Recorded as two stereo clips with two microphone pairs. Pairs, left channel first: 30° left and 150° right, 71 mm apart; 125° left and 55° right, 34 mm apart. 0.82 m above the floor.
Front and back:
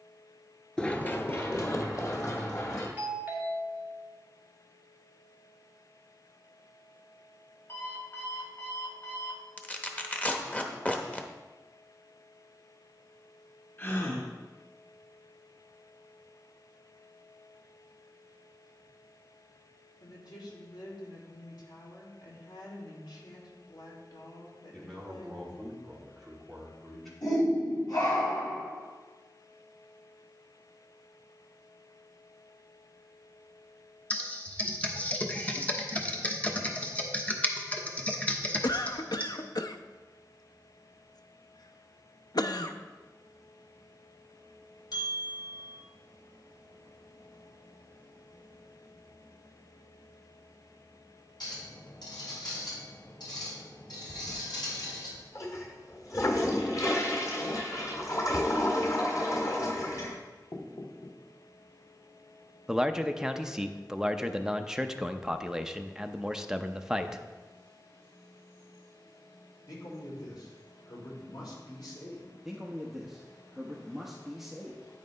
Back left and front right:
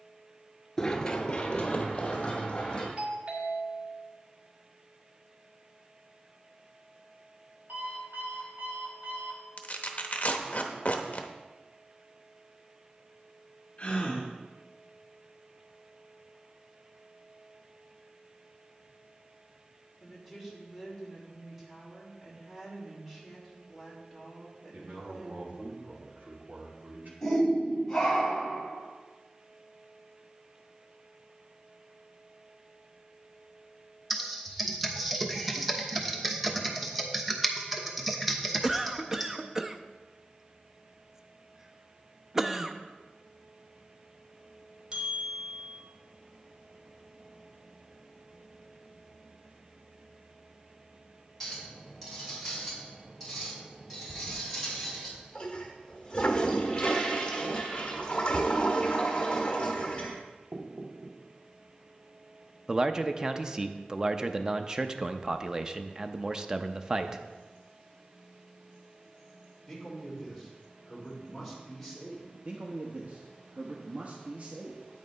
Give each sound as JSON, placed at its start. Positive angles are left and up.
{"t": 0.8, "sound": "running footsteps", "azimuth_deg": 90, "distance_m": 0.8}
{"t": 3.0, "sound": "a doorbell", "azimuth_deg": -85, "distance_m": 2.0}
{"t": 7.7, "sound": "an alarm clock", "azimuth_deg": -30, "distance_m": 2.5}
{"t": 9.6, "sound": "tearing paper", "azimuth_deg": 90, "distance_m": 0.9}
{"t": 13.8, "sound": "a gasp", "azimuth_deg": 80, "distance_m": 2.5}
{"t": 20.0, "sound": "a woman speaking", "azimuth_deg": 30, "distance_m": 3.0}
{"t": 24.7, "sound": "a man speaking", "azimuth_deg": -60, "distance_m": 2.5}
{"t": 27.2, "sound": "a shout", "azimuth_deg": 45, "distance_m": 4.0}
{"t": 34.1, "sound": "typing on a keyboard", "azimuth_deg": 25, "distance_m": 1.0}
{"t": 38.6, "sound": "a cough", "azimuth_deg": 20, "distance_m": 0.6}
{"t": 44.9, "sound": "a bell", "azimuth_deg": 10, "distance_m": 2.5}
{"t": 51.4, "sound": "a clink", "azimuth_deg": 40, "distance_m": 5.0}
{"t": 54.1, "sound": "a toilet flushing", "azimuth_deg": 65, "distance_m": 1.4}
{"t": 60.5, "sound": "knocking", "azimuth_deg": -10, "distance_m": 1.1}
{"t": 62.7, "sound": "a man speaking", "azimuth_deg": -75, "distance_m": 0.5}
{"t": 69.7, "sound": "a man speaking", "azimuth_deg": 40, "distance_m": 3.0}
{"t": 72.5, "sound": "a man speaking", "azimuth_deg": -65, "distance_m": 1.0}